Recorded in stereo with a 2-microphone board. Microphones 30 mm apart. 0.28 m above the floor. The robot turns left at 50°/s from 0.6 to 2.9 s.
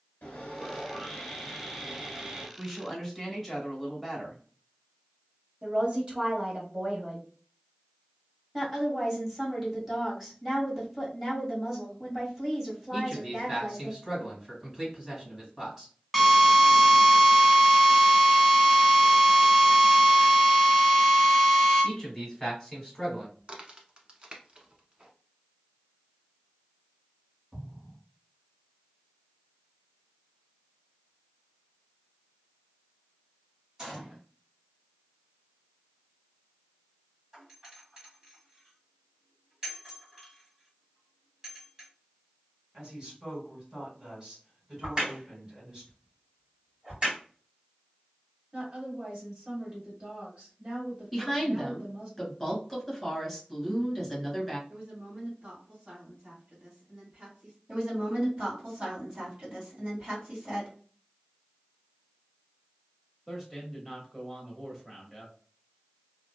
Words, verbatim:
We shall understand each other a little better. The rosy twilight of boyhood. Not otherwise in summer do the dogs, now with the foot, now with the muzzle, when by fleas or Each flies of or these bats gadflies they seems struggling for complete possession of his thoughts. Each of these facts seems struggling. As he spoke or thought thus, the door opened, and the st- Not otherwise in summer do the dogs, now with the foot, Behind now with them, the muzzle. the bulk of the forest loomed as another back. There was a moment of thoughtful silence after this, and then Patsy There was a moment of thoughtful silence after this, and then Patsy said, Thurston did not go on the horse roundup.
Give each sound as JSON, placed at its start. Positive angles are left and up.
{"t": 0.2, "sound": "sawing", "azimuth_deg": 60, "distance_m": 1.6}
{"t": 2.6, "sound": "a woman speaking", "side_deg": -5, "distance_m": 0.9}
{"t": 5.6, "sound": "a woman speaking", "side_deg": -40, "distance_m": 1.1}
{"t": 8.5, "sound": "a woman speaking", "side_deg": -10, "distance_m": 1.5}
{"t": 12.9, "sound": "a man speaking", "side_deg": -20, "distance_m": 1.8}
{"t": 16.1, "sound": "a drill", "side_deg": -5, "distance_m": 0.7}
{"t": 21.8, "sound": "a man speaking", "side_deg": 10, "distance_m": 1.3}
{"t": 23.4, "sound": "a crack", "side_deg": -35, "distance_m": 0.7}
{"t": 27.5, "sound": "an explosion", "side_deg": -15, "distance_m": 0.8}
{"t": 33.8, "sound": "a gunshot", "side_deg": -20, "distance_m": 1.3}
{"t": 37.3, "sound": "a doorbell", "side_deg": -20, "distance_m": 1.9}
{"t": 42.7, "sound": "a woman speaking", "side_deg": -25, "distance_m": 1.7}
{"t": 44.8, "sound": "a crack", "side_deg": -25, "distance_m": 1.7}
{"t": 48.5, "sound": "a woman speaking", "side_deg": -25, "distance_m": 1.5}
{"t": 51.1, "sound": "a woman speaking", "side_deg": 0, "distance_m": 1.5}
{"t": 54.7, "sound": "a woman speaking", "side_deg": -35, "distance_m": 1.7}
{"t": 57.7, "sound": "a woman speaking", "side_deg": -40, "distance_m": 2.0}
{"t": 63.3, "sound": "a man speaking", "side_deg": -5, "distance_m": 1.0}